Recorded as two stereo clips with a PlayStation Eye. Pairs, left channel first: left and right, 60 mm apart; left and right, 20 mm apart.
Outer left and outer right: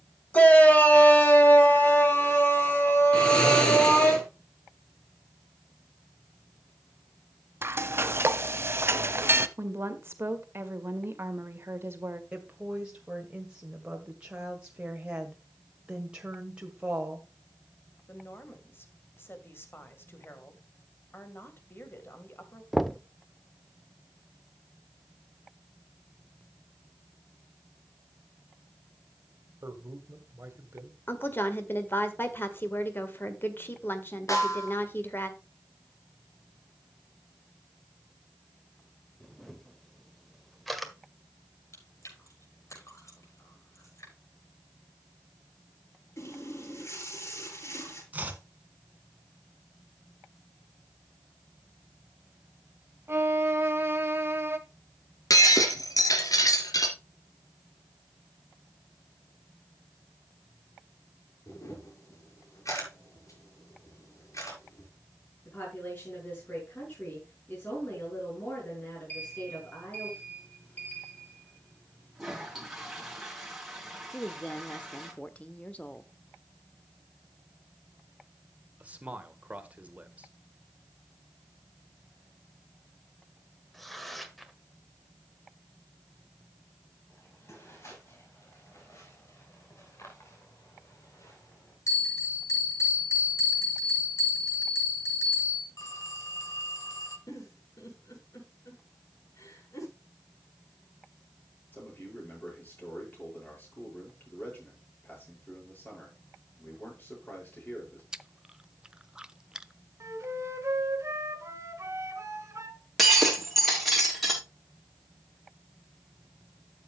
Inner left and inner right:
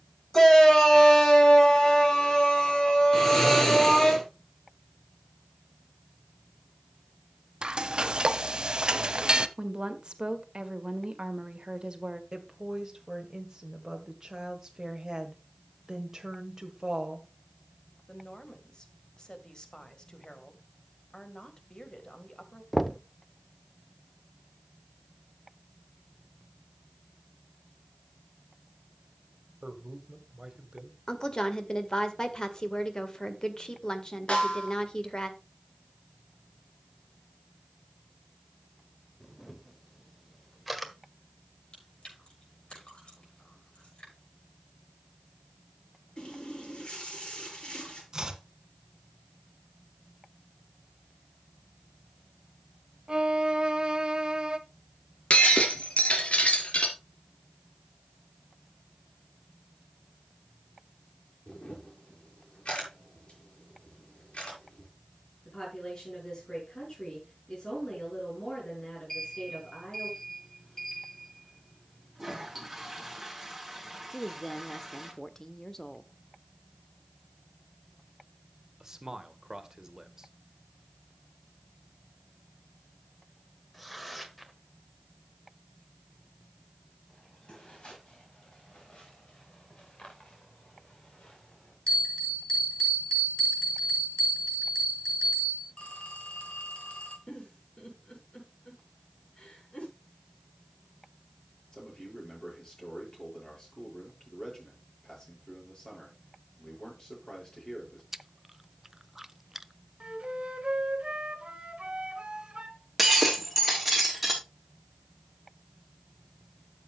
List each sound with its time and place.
0.3 s a shout: 25° left (ahead or behind), 2.5 m; by 4.1 s 45° left (ahead or behind), 4.5 m
3.1 s snoring: 20° left (ahead or behind), 3 m
7.6 s frying: 45° right (ahead or behind), 0.7 m
9.6 s a woman speaking: 45° right (ahead or behind), 1.5 m
12.3 s a woman speaking: 15° right (ahead or behind), 1.5 m
18.1 s a woman speaking: 40° left (ahead or behind), 2 m
22.7 s knocking: centre (ahead or behind), 0.6 m
29.6 s a man speaking: 50° right (ahead or behind), 1.9 m
31.1 s a woman speaking: 40° left (ahead or behind), 1.7 m
34.3 s a snare drum: 65° left (ahead or behind), 3.5 m
39.2 s a camera shutter: centre (ahead or behind), 1.5 m
41.7 s chewing: 60° left (ahead or behind), 6 m
46.2 s a running tap: 55° left (ahead or behind), 6 m
48.1 s chopping: 30° right (ahead or behind), 1.4 m
53.1 s a violin: 40° right (ahead or behind), 1.0 m
55.3 s breaking glass: 90° left, 2.5 m
61.5 s a camera shutter: 60° left (ahead or behind), 5.5 m
65.5 s a woman speaking: 30° left (ahead or behind), 5.5 m
69.1 s a sliding door: 30° left (ahead or behind), 5 m
72.2 s a toilet flushing: 5° right (ahead or behind), 3.5 m
74.1 s a woman speaking: 25° left (ahead or behind), 0.8 m
78.8 s a man speaking: 25° right (ahead or behind), 1.5 m
83.7 s tearing paper: centre (ahead or behind), 1.5 m
87.1 s footsteps: 45° left (ahead or behind), 7 m; by 91.8 s 65° left (ahead or behind), 5.5 m
91.9 s a bell: 55° left (ahead or behind), 6.5 m
95.8 s a phone ringing: 75° left (ahead or behind), 2.5 m
97.3 s a giggle: 65° left (ahead or behind), 5.5 m
101.7 s a man speaking: 30° left (ahead or behind), 8.5 m
108.1 s chewing: 15° right (ahead or behind), 0.6 m
110.0 s a flute: 55° right (ahead or behind), 1.9 m
113.0 s breaking glass: centre (ahead or behind), 4 m